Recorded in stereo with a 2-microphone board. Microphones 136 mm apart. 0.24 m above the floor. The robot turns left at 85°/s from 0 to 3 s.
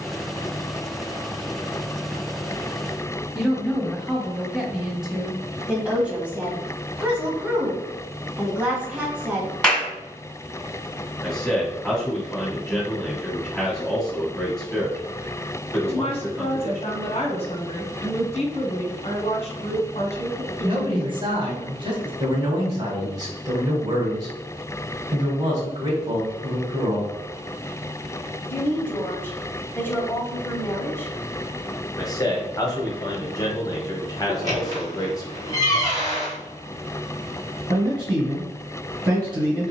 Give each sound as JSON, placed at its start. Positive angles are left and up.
{"t": 3.4, "sound": "a woman speaking", "side_deg": -5, "distance_m": 1.0}
{"t": 5.7, "sound": "a woman speaking", "side_deg": -10, "distance_m": 1.6}
{"t": 9.6, "sound": "a clap", "side_deg": 5, "distance_m": 1.5}
{"t": 11.2, "sound": "a man speaking", "side_deg": 0, "distance_m": 1.9}
{"t": 15.9, "sound": "a woman speaking", "side_deg": 45, "distance_m": 1.3}
{"t": 20.6, "sound": "a woman speaking", "side_deg": -35, "distance_m": 1.2}
{"t": 22.2, "sound": "a man speaking", "side_deg": -30, "distance_m": 1.4}
{"t": 28.5, "sound": "a woman speaking", "side_deg": 15, "distance_m": 1.1}
{"t": 32.0, "sound": "a man speaking", "side_deg": 25, "distance_m": 1.1}
{"t": 34.3, "sound": "a squeak", "side_deg": 25, "distance_m": 1.7}
{"t": 37.7, "sound": "a man speaking", "side_deg": -20, "distance_m": 2.0}